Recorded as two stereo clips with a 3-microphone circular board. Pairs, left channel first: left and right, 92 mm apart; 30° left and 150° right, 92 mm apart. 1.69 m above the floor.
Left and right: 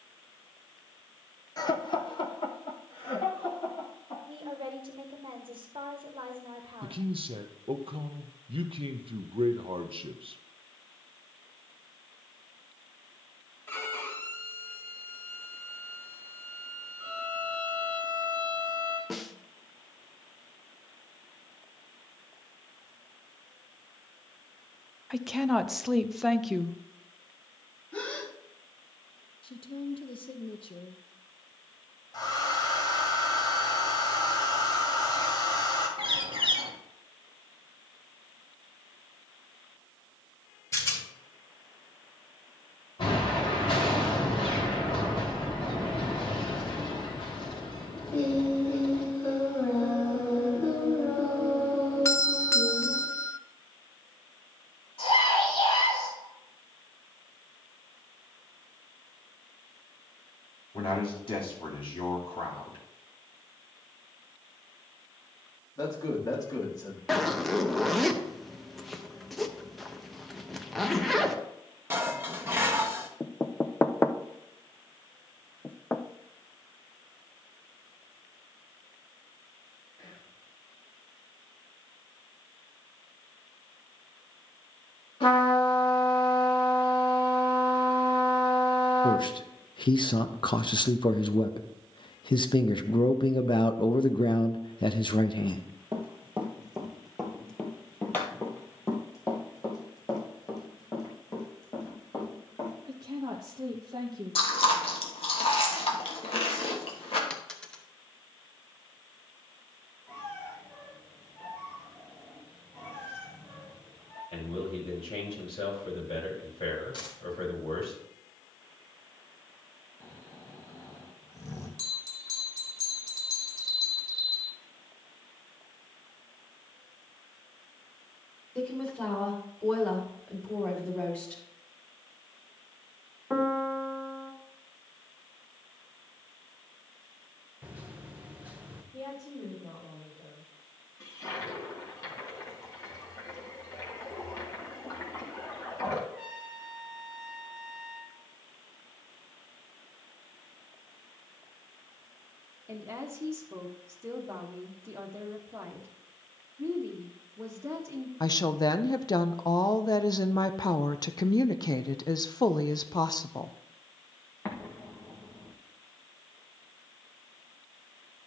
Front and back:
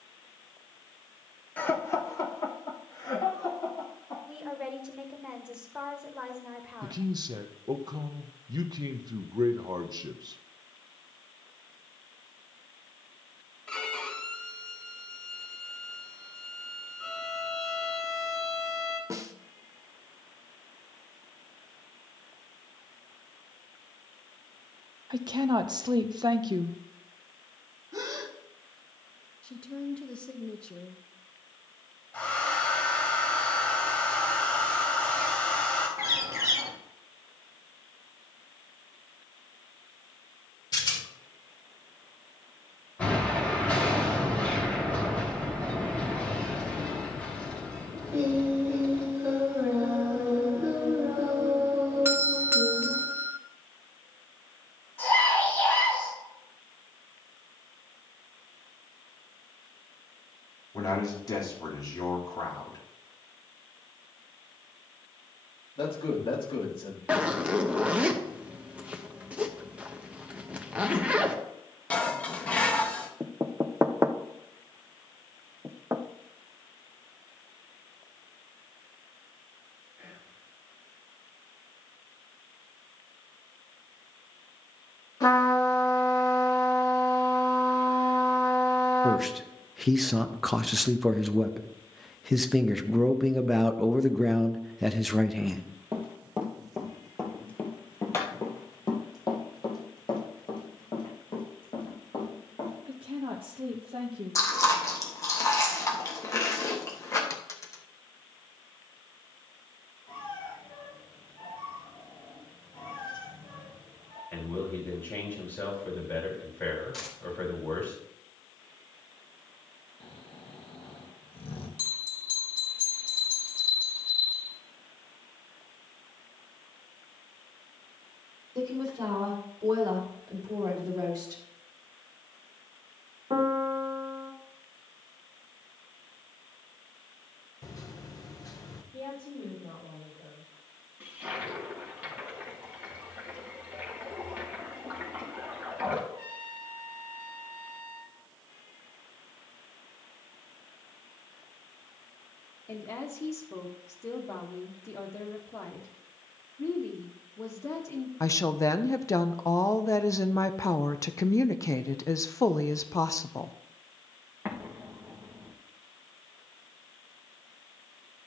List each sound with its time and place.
1.6 s laughter: 95° left, 0.7 m; by 4.2 s 70° left, 3.5 m
4.3 s a woman speaking: 70° right, 1.3 m
6.8 s a man speaking: 110° right, 0.8 m
13.7 s a violin: 95° left, 0.9 m
17.0 s a violin: 60° right, 1.2 m
19.1 s a snare drum: straight behind, 0.6 m
25.1 s a woman speaking: 175° right, 0.6 m
27.9 s a gasp: 165° left, 1.1 m
29.4 s a woman speaking: 110° left, 0.9 m
32.1 s a hair dryer: 100° left, 2 m
36.0 s a bird: 95° right, 1.3 m
40.7 s a rattle: 45° left, 1.9 m
43.0 s an explosion: 105° left, 4 m
48.1 s singing: 155° left, 3.5 m
52.0 s a doorbell: 150° left, 0.5 m
55.0 s a scream: 90° left, 4.5 m
60.7 s a man speaking: 75° left, 3 m
65.8 s a man speaking: 45° left, 2.5 m
67.1 s a zipper: straight behind, 0.9 m
71.9 s dishes clattering: 40° right, 1.1 m
73.2 s knocking: 160° left, 0.6 m
80.0 s whispering: 140° left, 1.8 m
85.2 s a trumpet: 80° left, 2.5 m
89.0 s a man speaking: 120° left, 0.6 m
95.9 s running footsteps: 120° right, 1.9 m; by 102.7 s 50° left, 5 m
102.8 s a woman speaking: 135° right, 0.8 m
104.3 s chewing: 85° left, 1.6 m
107.3 s a dropped coin: 20° left, 1.1 m
110.1 s a squeak: 30° left, 3.5 m
114.3 s a man speaking: 95° left, 4.5 m
116.9 s a dropped coin: 120° left, 3.5 m
120.0 s snoring: 30° left, 1.3 m
121.8 s a bell: 95° right, 1.4 m
128.6 s a woman speaking: 165° left, 2.5 m
133.3 s a piano: 170° right, 0.9 m
137.6 s a microwave: 20° right, 0.8 m
138.9 s a woman speaking: 40° left, 4 m
141.0 s a toilet flushing: 140° left, 2.5 m
146.1 s a trumpet: 175° right, 1.9 m
152.7 s a woman speaking: 30° right, 1.2 m
158.2 s a woman speaking: 70° left, 0.5 m
164.4 s an explosion: 145° left, 1.5 m